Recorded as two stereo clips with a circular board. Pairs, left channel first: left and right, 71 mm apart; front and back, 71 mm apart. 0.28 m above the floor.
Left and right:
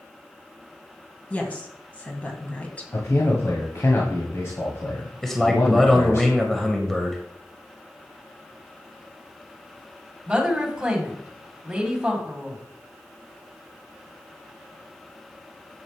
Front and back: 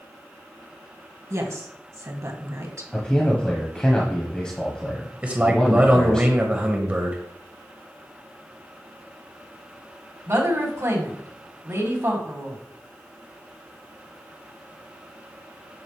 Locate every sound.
1.3 s a woman speaking: 150° left, 1.7 m
2.9 s a man speaking: 70° left, 1.3 m
5.2 s a man speaking: 170° left, 1.1 m
10.3 s a woman speaking: 160° right, 2.0 m